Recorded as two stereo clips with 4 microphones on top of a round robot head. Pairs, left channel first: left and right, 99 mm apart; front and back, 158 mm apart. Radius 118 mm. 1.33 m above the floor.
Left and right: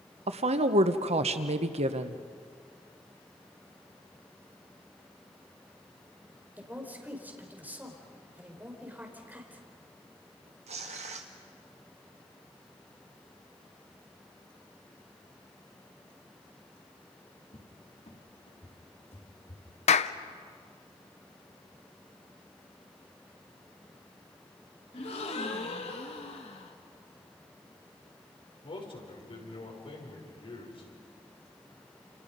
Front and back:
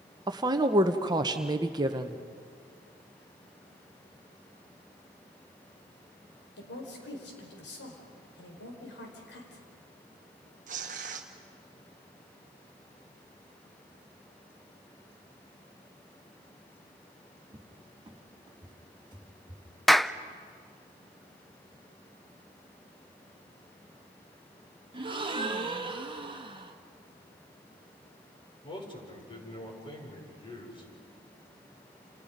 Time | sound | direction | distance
0.3 | a woman speaking | 110° right | 1.0 m
6.6 | a woman speaking | 15° right | 5 m
10.7 | tearing paper | 130° right | 1.1 m
17.5 | a cupboard door | 115° left | 3.5 m
19.9 | a clap | 90° left | 0.6 m
24.9 | a gasp | 120° left | 1.8 m
28.6 | a man speaking | 60° left | 6 m